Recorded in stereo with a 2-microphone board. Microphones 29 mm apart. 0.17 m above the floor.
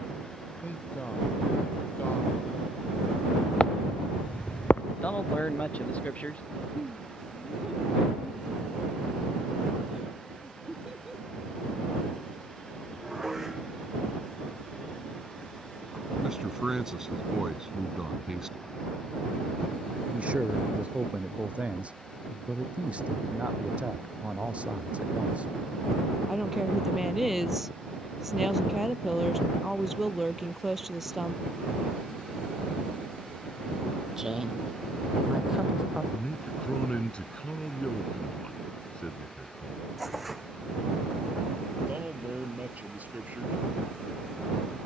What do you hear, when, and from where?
0.6 s a man speaking: 65° left (ahead or behind)
3.6 s footsteps: 30° left (ahead or behind); by 4.8 s 80° left
5.0 s a man speaking: 50° left (ahead or behind)
6.7 s laughter: 25° right (ahead or behind)
13.0 s dishes clattering: 10° right (ahead or behind)
16.2 s a man speaking: 20° right (ahead or behind)
20.1 s a man speaking: 45° right (ahead or behind)
26.3 s a woman speaking: 10° right (ahead or behind)
34.2 s a woman speaking: 20° right (ahead or behind)
36.1 s a man speaking: 35° left (ahead or behind)
40.0 s tearing paper: 5° right (ahead or behind)
41.9 s a man speaking: 65° right (ahead or behind)